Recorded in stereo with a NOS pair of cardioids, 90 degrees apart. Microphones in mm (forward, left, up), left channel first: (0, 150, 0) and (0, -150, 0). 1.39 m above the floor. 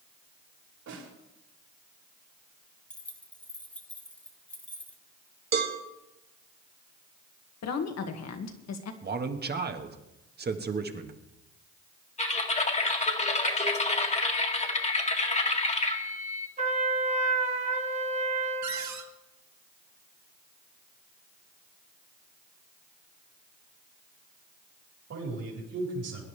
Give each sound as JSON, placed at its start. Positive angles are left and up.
{"t": 0.9, "sound": "a snare drum", "azimuth_deg": -65, "distance_m": 5.5}
{"t": 2.9, "sound": "keys jangling", "azimuth_deg": 5, "distance_m": 2.0}
{"t": 5.5, "sound": "a cowbell", "azimuth_deg": -60, "distance_m": 2.5}
{"t": 7.6, "sound": "a woman speaking", "azimuth_deg": 60, "distance_m": 1.9}
{"t": 9.0, "sound": "a man speaking", "azimuth_deg": -35, "distance_m": 1.6}
{"t": 12.2, "sound": "typing on a keyboard", "azimuth_deg": 20, "distance_m": 1.9}
{"t": 16.6, "sound": "a trumpet", "azimuth_deg": -25, "distance_m": 2.0}
{"t": 18.6, "sound": "a cupboard door", "azimuth_deg": -70, "distance_m": 1.8}
{"t": 25.1, "sound": "a man speaking", "azimuth_deg": -55, "distance_m": 4.5}